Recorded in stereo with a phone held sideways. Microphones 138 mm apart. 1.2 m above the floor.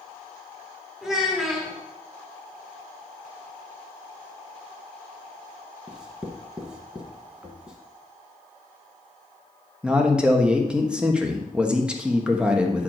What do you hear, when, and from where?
1.0 s a child speaking: 5° right (ahead or behind), 2.5 m
5.9 s writing: 5° right (ahead or behind), 1.5 m
9.8 s a man speaking: 5° right (ahead or behind), 1.2 m